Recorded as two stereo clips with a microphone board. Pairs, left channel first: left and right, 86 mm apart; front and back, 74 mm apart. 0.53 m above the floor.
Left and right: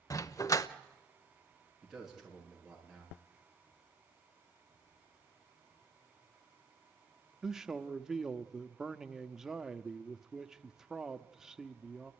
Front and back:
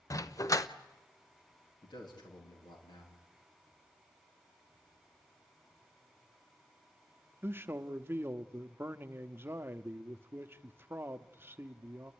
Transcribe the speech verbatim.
He does trouble me a lot now. Who shall reveal the burning anxiety with which he throbbed to see beyond?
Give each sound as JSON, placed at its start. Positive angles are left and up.
{"t": 0.1, "sound": "a dog barking", "azimuth_deg": 40, "distance_m": 0.7}
{"t": 1.8, "sound": "a man speaking", "azimuth_deg": -5, "distance_m": 5.5}
{"t": 7.4, "sound": "a man speaking", "azimuth_deg": -165, "distance_m": 0.7}